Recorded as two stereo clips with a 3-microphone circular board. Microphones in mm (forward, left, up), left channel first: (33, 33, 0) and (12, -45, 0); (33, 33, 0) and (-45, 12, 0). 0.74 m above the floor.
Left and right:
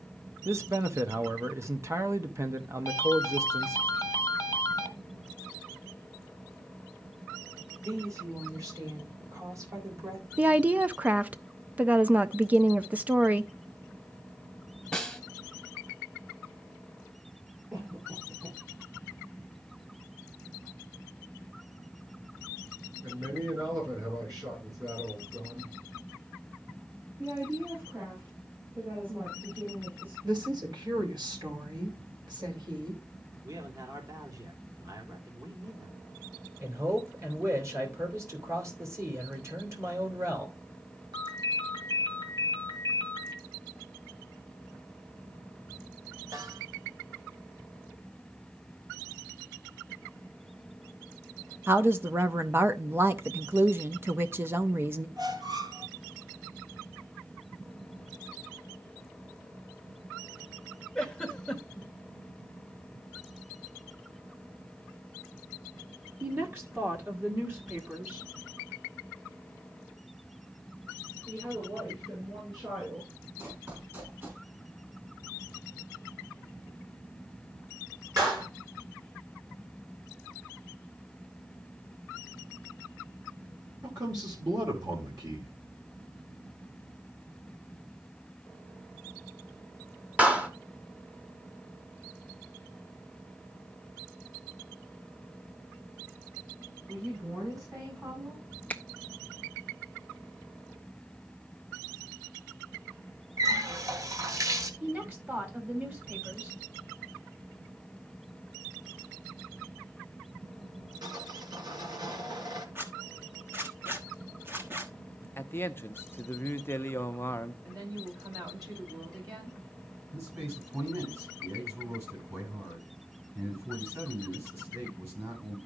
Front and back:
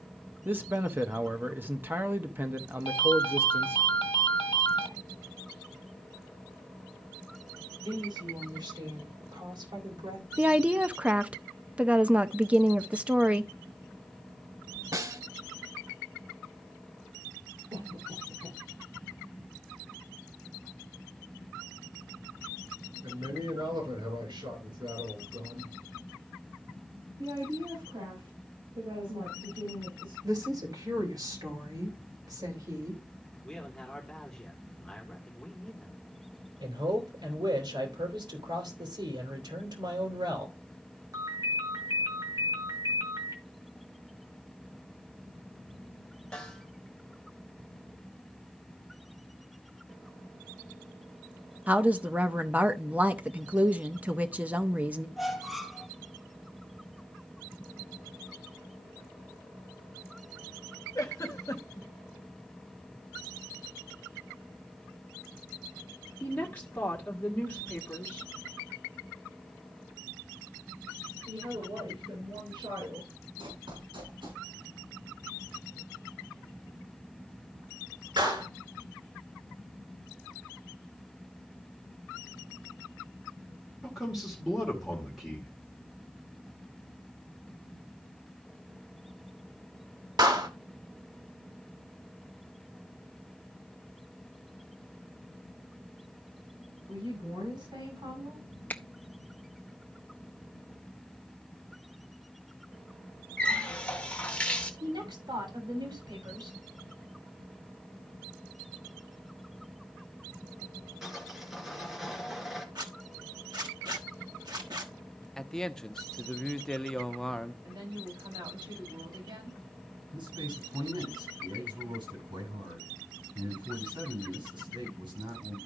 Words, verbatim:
This benefit, however, is entirely dependent on the coexistence These, you understand, caused by the breath. The idea of craft, but that is not the beginning of the story. And many an elephant have I shot with that old gun. The idea of craft, but that is not the beginning of the story. This is a curious story, said he. We haven't had our baths yet. I reckon we need them. In hope and wish I purpose to cross the sea and return to my own realm. How does the Reverend Barton like the conclusion, to which his own reason? He next thought of the newspapers. He had a wife and one child. How comes this blood upon the key? Were you born this way, Pablo? He next thought of the newspapers. At the entrance to the Rue de Lyon Arm. And then you will come out into the world again? In the space of twenty minutes, the eggs were roasted quite hard. And in forty-seven minutes, the steak was not only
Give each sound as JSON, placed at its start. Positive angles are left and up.
{"t": 0.5, "sound": "a man speaking", "azimuth_deg": -120, "distance_m": 1.0}
{"t": 2.9, "sound": "a ringtone", "azimuth_deg": 30, "distance_m": 1.1}
{"t": 7.8, "sound": "a woman speaking", "azimuth_deg": -150, "distance_m": 3.0}
{"t": 10.4, "sound": "a woman speaking", "azimuth_deg": -125, "distance_m": 0.5}
{"t": 14.9, "sound": "a snare drum", "azimuth_deg": 155, "distance_m": 1.0}
{"t": 17.7, "sound": "a cough", "azimuth_deg": -165, "distance_m": 6.5}
{"t": 23.0, "sound": "a man speaking", "azimuth_deg": -150, "distance_m": 7.0}
{"t": 27.2, "sound": "a woman speaking", "azimuth_deg": -170, "distance_m": 6.0}
{"t": 30.2, "sound": "a woman speaking", "azimuth_deg": -130, "distance_m": 3.5}
{"t": 33.4, "sound": "a man speaking", "azimuth_deg": -65, "distance_m": 2.5}
{"t": 36.6, "sound": "a man speaking", "azimuth_deg": -155, "distance_m": 3.0}
{"t": 41.1, "sound": "a ringtone", "azimuth_deg": -120, "distance_m": 2.0}
{"t": 46.3, "sound": "a snare drum", "azimuth_deg": -60, "distance_m": 2.0}
{"t": 51.7, "sound": "a woman speaking", "azimuth_deg": -115, "distance_m": 0.7}
{"t": 55.2, "sound": "a squeak", "azimuth_deg": -75, "distance_m": 1.8}
{"t": 61.0, "sound": "a giggle", "azimuth_deg": 0, "distance_m": 1.3}
{"t": 66.2, "sound": "a woman speaking", "azimuth_deg": -50, "distance_m": 1.7}
{"t": 71.2, "sound": "a woman speaking", "azimuth_deg": -150, "distance_m": 7.0}
{"t": 73.4, "sound": "running footsteps", "azimuth_deg": -165, "distance_m": 5.5}
{"t": 78.2, "sound": "a clap", "azimuth_deg": -145, "distance_m": 7.5}
{"t": 83.8, "sound": "a man speaking", "azimuth_deg": -75, "distance_m": 2.5}
{"t": 90.2, "sound": "a clap", "azimuth_deg": -175, "distance_m": 1.4}
{"t": 96.9, "sound": "a woman speaking", "azimuth_deg": -145, "distance_m": 6.0}
{"t": 98.7, "sound": "a finger snap", "azimuth_deg": 40, "distance_m": 0.7}
{"t": 103.4, "sound": "a running tap", "azimuth_deg": -60, "distance_m": 1.2}
{"t": 104.8, "sound": "a woman speaking", "azimuth_deg": -170, "distance_m": 3.0}
{"t": 111.0, "sound": "sawing", "azimuth_deg": -80, "distance_m": 2.0}
{"t": 112.8, "sound": "a zipper", "azimuth_deg": -160, "distance_m": 1.2}
{"t": 115.4, "sound": "a man speaking", "azimuth_deg": 90, "distance_m": 0.6}
{"t": 117.6, "sound": "a woman speaking", "azimuth_deg": -140, "distance_m": 4.0}
{"t": 120.1, "sound": "a man speaking", "azimuth_deg": -160, "distance_m": 6.5}